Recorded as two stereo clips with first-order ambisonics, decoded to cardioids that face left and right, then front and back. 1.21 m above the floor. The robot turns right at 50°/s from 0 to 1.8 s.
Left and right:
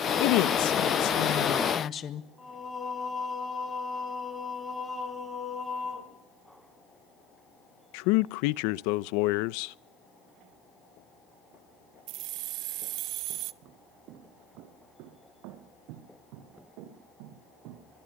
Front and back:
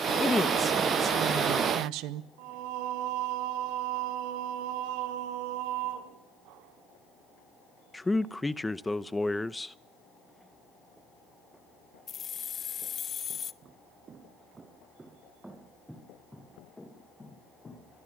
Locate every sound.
0.2 s a woman speaking: 75° left, 1.5 m; by 2.3 s 155° left, 1.5 m
2.4 s singing: 170° left, 5 m
7.9 s a man speaking: 85° left, 0.7 m
12.1 s keys jangling: 65° right, 0.7 m
13.6 s footsteps: 125° right, 3 m; by 18.1 s 75° right, 5 m